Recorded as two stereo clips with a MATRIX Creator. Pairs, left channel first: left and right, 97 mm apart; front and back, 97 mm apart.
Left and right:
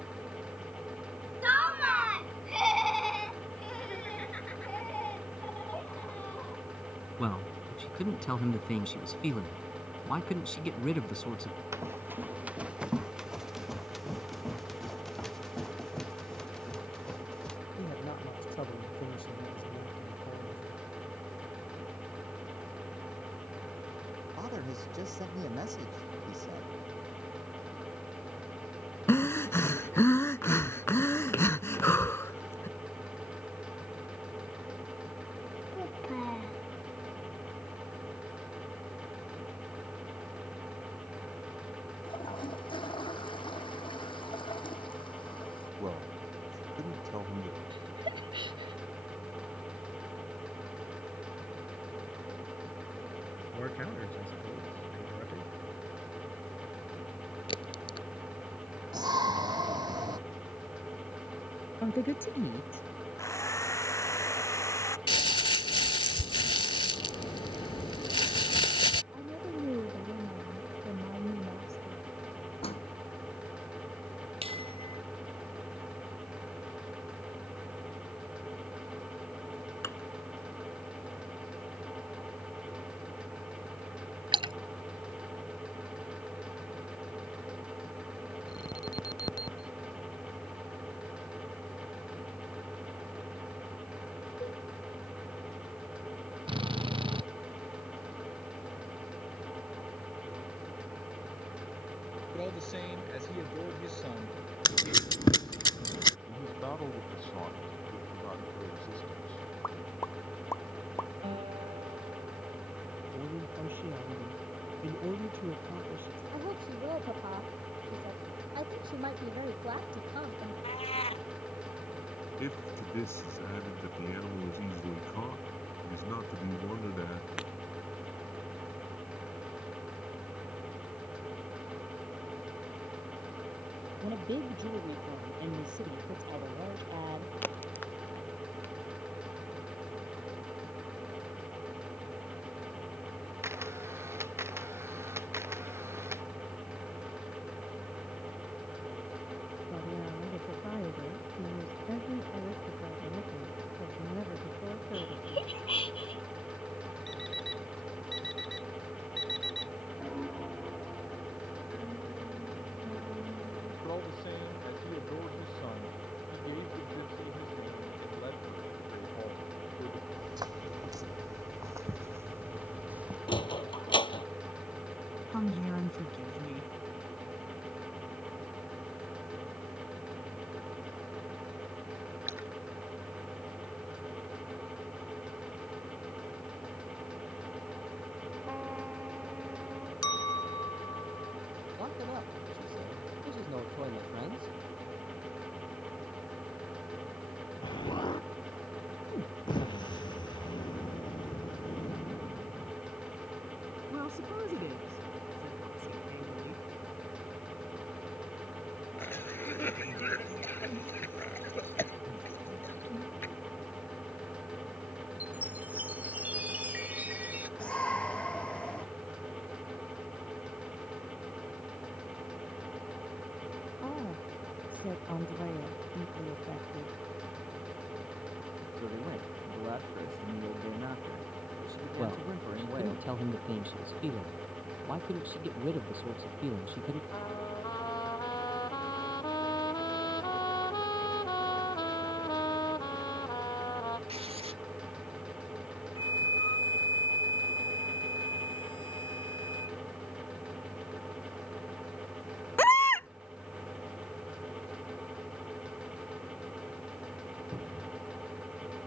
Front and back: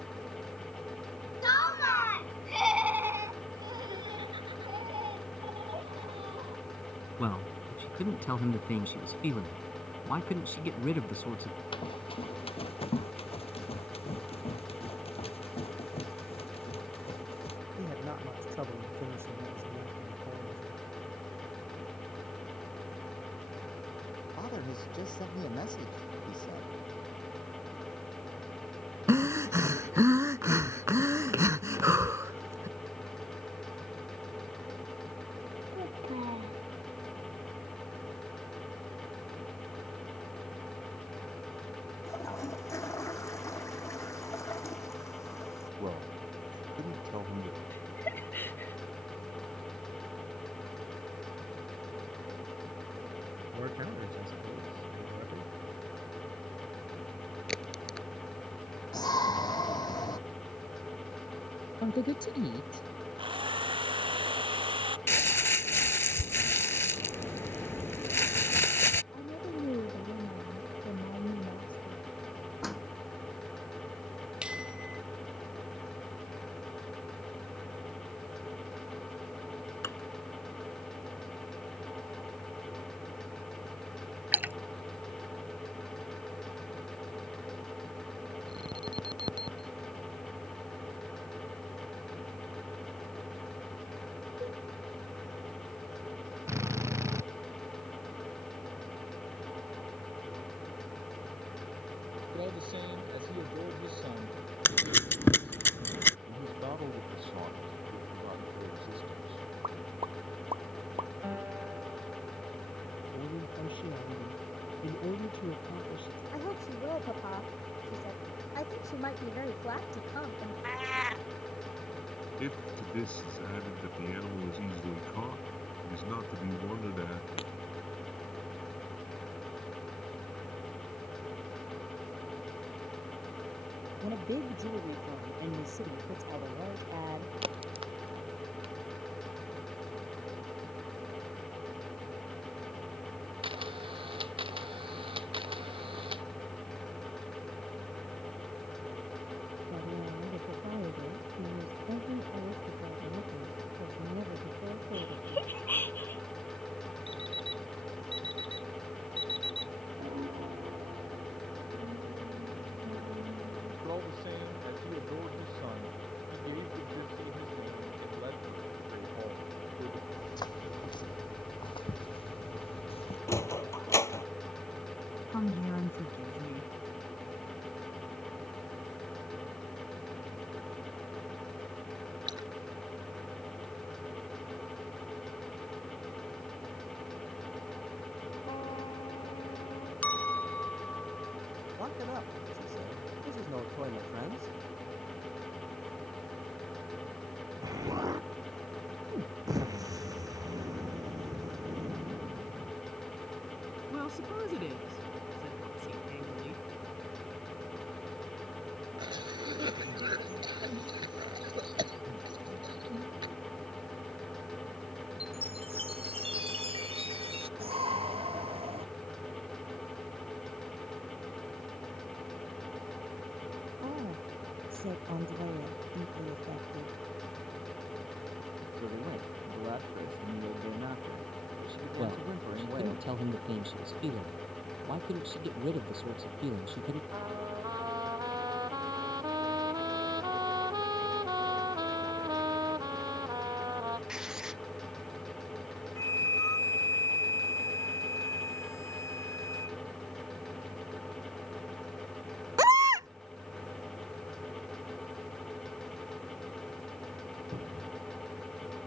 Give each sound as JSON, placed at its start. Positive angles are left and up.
{"t": 1.4, "sound": "laughter", "azimuth_deg": -25}
{"t": 7.2, "sound": "a man speaking", "azimuth_deg": 25}
{"t": 11.7, "sound": "running footsteps", "azimuth_deg": -30}
{"t": 17.8, "sound": "a man speaking", "azimuth_deg": 115}
{"t": 24.4, "sound": "a man speaking", "azimuth_deg": -40}
{"t": 29.1, "sound": "breathing", "azimuth_deg": 140}
{"t": 35.7, "sound": "a child speaking", "azimuth_deg": 175}
{"t": 42.0, "sound": "a toilet flushing", "azimuth_deg": 60}
{"t": 45.8, "sound": "a man speaking", "azimuth_deg": -140}
{"t": 47.7, "sound": "laughter", "azimuth_deg": -65}
{"t": 53.5, "sound": "a man speaking", "azimuth_deg": 160}
{"t": 57.5, "sound": "a crack", "azimuth_deg": 85}
{"t": 58.9, "sound": "a shout", "azimuth_deg": -45}
{"t": 61.8, "sound": "a woman speaking", "azimuth_deg": 25}
{"t": 63.2, "sound": "a drill", "azimuth_deg": 150}
{"t": 65.1, "sound": "crumpling", "azimuth_deg": 65}
{"t": 69.1, "sound": "a woman speaking", "azimuth_deg": -30}
{"t": 72.6, "sound": "a door slam", "azimuth_deg": 90}
{"t": 74.4, "sound": "a bell", "azimuth_deg": -100}
{"t": 79.8, "sound": "dishes clattering", "azimuth_deg": 45}
{"t": 84.3, "sound": "a splash", "azimuth_deg": -110}
{"t": 88.5, "sound": "an alarm", "azimuth_deg": 140}
{"t": 94.4, "sound": "a cowbell", "azimuth_deg": 135}
{"t": 96.5, "sound": "a drill", "azimuth_deg": -120}
{"t": 102.3, "sound": "a man speaking", "azimuth_deg": 175}
{"t": 104.7, "sound": "scissors", "azimuth_deg": 60}
{"t": 106.3, "sound": "a man speaking", "azimuth_deg": 165}
{"t": 109.6, "sound": "a pop", "azimuth_deg": 150}
{"t": 111.2, "sound": "a guitar", "azimuth_deg": -110}
{"t": 113.1, "sound": "a man speaking", "azimuth_deg": -25}
{"t": 116.3, "sound": "a woman speaking", "azimuth_deg": -55}
{"t": 120.6, "sound": "a cat meowing", "azimuth_deg": 95}
{"t": 122.4, "sound": "a man speaking", "azimuth_deg": 65}
{"t": 127.4, "sound": "breaking glass", "azimuth_deg": -10}
{"t": 134.0, "sound": "a woman speaking", "azimuth_deg": -130}
{"t": 137.4, "sound": "a crack", "azimuth_deg": 160}
{"t": 143.4, "sound": "a camera shutter", "azimuth_deg": -155}
{"t": 149.7, "sound": "a woman speaking", "azimuth_deg": 170}
{"t": 154.9, "sound": "laughter", "azimuth_deg": 70}
{"t": 157.1, "sound": "an alarm clock", "azimuth_deg": 0}
{"t": 160.0, "sound": "a piano", "azimuth_deg": 180}
{"t": 163.8, "sound": "a man speaking", "azimuth_deg": 135}
{"t": 170.1, "sound": "footsteps", "azimuth_deg": -45}
{"t": 173.3, "sound": "a sliding door", "azimuth_deg": 60}
{"t": 175.3, "sound": "a woman speaking", "azimuth_deg": 10}
{"t": 182.3, "sound": "a splash", "azimuth_deg": -150}
{"t": 188.5, "sound": "a trumpet", "azimuth_deg": -15}
{"t": 190.0, "sound": "a clink", "azimuth_deg": 70}
{"t": 191.8, "sound": "a man speaking", "azimuth_deg": -120}
{"t": 197.6, "sound": "an explosion", "azimuth_deg": 130}
{"t": 203.9, "sound": "a woman speaking", "azimuth_deg": -95}
{"t": 209.0, "sound": "a cough", "azimuth_deg": 155}
{"t": 215.2, "sound": "a chime", "azimuth_deg": -165}
{"t": 217.6, "sound": "a shout", "azimuth_deg": 170}
{"t": 223.8, "sound": "a woman speaking", "azimuth_deg": 165}
{"t": 228.8, "sound": "a man speaking", "azimuth_deg": -140}
{"t": 232.0, "sound": "a man speaking", "azimuth_deg": -165}
{"t": 237.1, "sound": "a trumpet", "azimuth_deg": 135}
{"t": 244.1, "sound": "writing", "azimuth_deg": -95}
{"t": 246.0, "sound": "a flute", "azimuth_deg": 60}
{"t": 252.6, "sound": "a baby crying", "azimuth_deg": 145}
{"t": 257.5, "sound": "a cupboard door", "azimuth_deg": -150}